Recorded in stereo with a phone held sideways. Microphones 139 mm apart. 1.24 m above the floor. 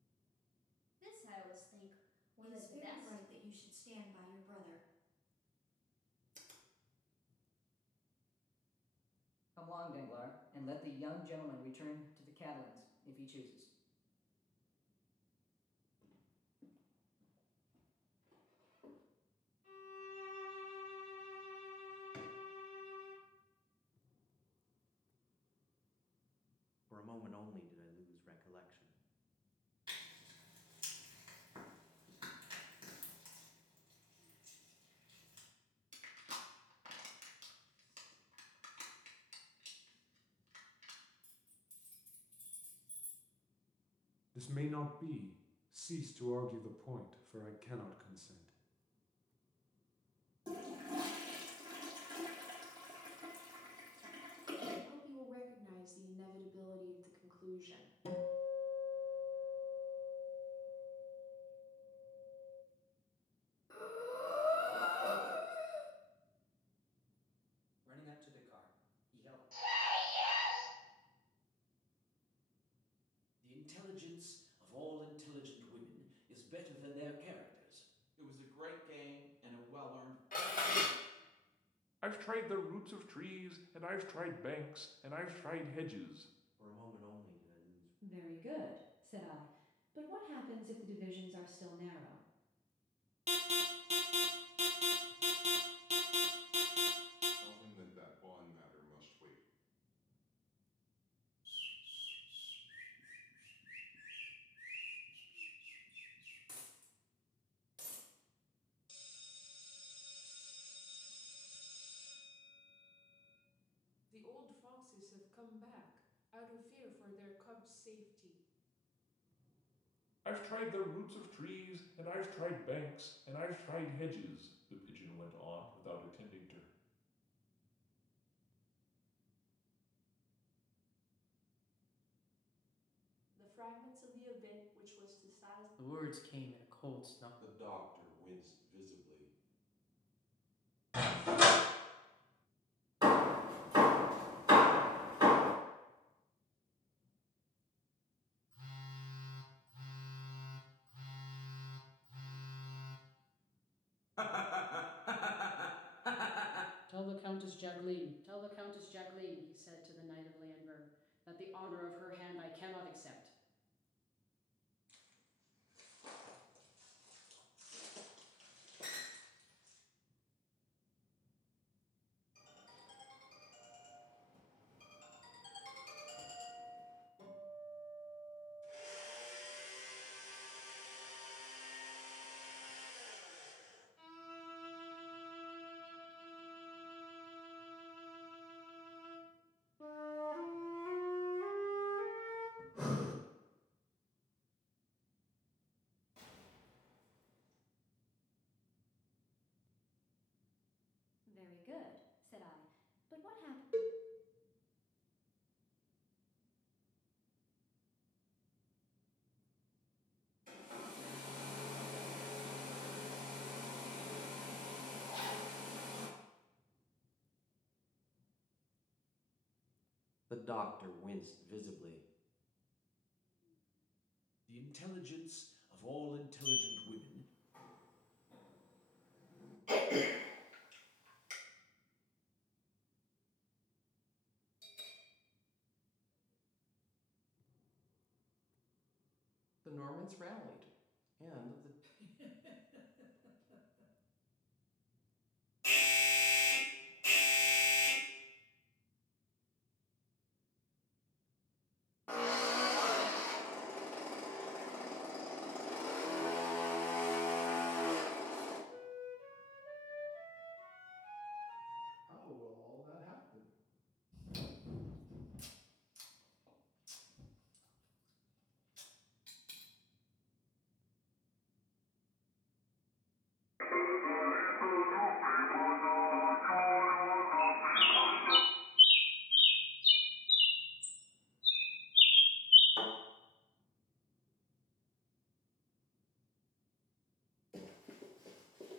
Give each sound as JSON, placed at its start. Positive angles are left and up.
{"t": 1.0, "sound": "a woman speaking", "side_deg": -70, "distance_m": 1.1}
{"t": 2.4, "sound": "a woman speaking", "side_deg": -60, "distance_m": 1.8}
{"t": 6.3, "sound": "a finger snap", "side_deg": -60, "distance_m": 0.8}
{"t": 9.6, "sound": "a man speaking", "side_deg": 20, "distance_m": 1.0}
{"t": 16.0, "sound": "footsteps", "side_deg": 30, "distance_m": 1.4}
{"t": 19.6, "sound": "a violin", "side_deg": -70, "distance_m": 2.0}
{"t": 22.1, "sound": "a drawer", "side_deg": 10, "distance_m": 1.2}
{"t": 26.9, "sound": "a man speaking", "side_deg": 10, "distance_m": 0.5}
{"t": 29.9, "sound": "tearing paper", "side_deg": -35, "distance_m": 1.9}
{"t": 35.9, "sound": "crushing", "side_deg": -60, "distance_m": 1.0}
{"t": 41.2, "sound": "keys jangling", "side_deg": -55, "distance_m": 2.0}
{"t": 44.4, "sound": "a man speaking", "side_deg": -5, "distance_m": 0.5}
{"t": 50.5, "sound": "a toilet flushing", "side_deg": -30, "distance_m": 0.8}
{"t": 54.9, "sound": "a woman speaking", "side_deg": -25, "distance_m": 1.1}
{"t": 58.0, "sound": "a guitar", "side_deg": 45, "distance_m": 0.6}
{"t": 63.7, "sound": "breathing", "side_deg": 25, "distance_m": 0.9}
{"t": 67.8, "sound": "a man speaking", "side_deg": -30, "distance_m": 1.8}
{"t": 69.5, "sound": "a scream", "side_deg": -75, "distance_m": 1.8}
{"t": 73.4, "sound": "a man speaking", "side_deg": -60, "distance_m": 1.0}
{"t": 78.2, "sound": "a woman speaking", "side_deg": -50, "distance_m": 1.4}
{"t": 80.3, "sound": "dishes clattering", "side_deg": 70, "distance_m": 0.7}
{"t": 82.0, "sound": "a man speaking", "side_deg": -5, "distance_m": 0.5}
{"t": 86.6, "sound": "a man speaking", "side_deg": -55, "distance_m": 2.0}
{"t": 88.0, "sound": "a woman speaking", "side_deg": -75, "distance_m": 0.6}
{"t": 93.3, "sound": "an alarm", "side_deg": -50, "distance_m": 0.7}
{"t": 97.4, "sound": "a man speaking", "side_deg": -35, "distance_m": 1.5}
{"t": 101.5, "sound": "a bird", "side_deg": -25, "distance_m": 1.5}
{"t": 106.5, "sound": "a dropped coin", "side_deg": -30, "distance_m": 1.5}
{"t": 108.9, "sound": "a bell", "side_deg": 35, "distance_m": 0.5}
{"t": 114.1, "sound": "a woman speaking", "side_deg": 0, "distance_m": 1.1}
{"t": 120.2, "sound": "a man speaking", "side_deg": 50, "distance_m": 0.8}
{"t": 133.4, "sound": "a woman speaking", "side_deg": -25, "distance_m": 1.2}
{"t": 135.8, "sound": "a man speaking", "side_deg": 30, "distance_m": 0.7}
{"t": 137.4, "sound": "a man speaking", "side_deg": -55, "distance_m": 1.5}
{"t": 140.9, "sound": "a dog barking", "side_deg": -15, "distance_m": 1.4}
{"t": 143.0, "sound": "hammering", "side_deg": -30, "distance_m": 2.0}
{"t": 148.5, "sound": "a phone buzzing", "side_deg": -70, "distance_m": 0.8}
{"t": 154.2, "sound": "laughter", "side_deg": 25, "distance_m": 0.7}
{"t": 156.9, "sound": "a woman speaking", "side_deg": 35, "distance_m": 0.6}
{"t": 158.2, "sound": "a woman speaking", "side_deg": -10, "distance_m": 0.7}
{"t": 164.9, "sound": "footsteps", "side_deg": -10, "distance_m": 1.4}
{"t": 168.8, "sound": "a clink", "side_deg": -60, "distance_m": 1.7}
{"t": 172.3, "sound": "a ringtone", "side_deg": -70, "distance_m": 1.3}
{"t": 177.2, "sound": "a guitar", "side_deg": -50, "distance_m": 2.0}
{"t": 178.6, "sound": "a blender", "side_deg": -65, "distance_m": 1.6}
{"t": 184.0, "sound": "a violin", "side_deg": 5, "distance_m": 0.6}
{"t": 189.8, "sound": "a flute", "side_deg": 15, "distance_m": 0.9}
{"t": 192.6, "sound": "breathing", "side_deg": -5, "distance_m": 1.1}
{"t": 196.2, "sound": "an explosion", "side_deg": -50, "distance_m": 1.6}
{"t": 201.3, "sound": "a woman speaking", "side_deg": 10, "distance_m": 0.7}
{"t": 203.7, "sound": "a cowbell", "side_deg": -10, "distance_m": 0.7}
{"t": 210.5, "sound": "a hair dryer", "side_deg": -75, "distance_m": 1.5}
{"t": 215.1, "sound": "a zipper", "side_deg": 35, "distance_m": 1.2}
{"t": 220.3, "sound": "a man speaking", "side_deg": 10, "distance_m": 0.6}
{"t": 224.5, "sound": "a man speaking", "side_deg": 50, "distance_m": 0.6}
{"t": 226.4, "sound": "a sliding door", "side_deg": 10, "distance_m": 0.5}
{"t": 229.7, "sound": "throat clearing", "side_deg": -60, "distance_m": 1.6}
{"t": 234.6, "sound": "a bell", "side_deg": 75, "distance_m": 0.9}
{"t": 239.7, "sound": "a woman speaking", "side_deg": -5, "distance_m": 0.6}
{"t": 241.8, "sound": "a giggle", "side_deg": -60, "distance_m": 2.0}
{"t": 245.6, "sound": "an alarm", "side_deg": 20, "distance_m": 1.5}
{"t": 252.1, "sound": "a drill", "side_deg": 10, "distance_m": 1.0}
{"t": 258.7, "sound": "a flute", "side_deg": -45, "distance_m": 1.2}
{"t": 262.1, "sound": "a man speaking", "side_deg": -75, "distance_m": 2.0}
{"t": 264.1, "sound": "chewing", "side_deg": -70, "distance_m": 1.3}
{"t": 269.3, "sound": "a dropped coin", "side_deg": 10, "distance_m": 0.9}
{"t": 273.6, "sound": "singing", "side_deg": 15, "distance_m": 0.8}
{"t": 277.4, "sound": "a bird", "side_deg": 60, "distance_m": 0.9}
{"t": 282.8, "sound": "a thud", "side_deg": -45, "distance_m": 2.0}
{"t": 287.5, "sound": "running footsteps", "side_deg": 0, "distance_m": 1.2}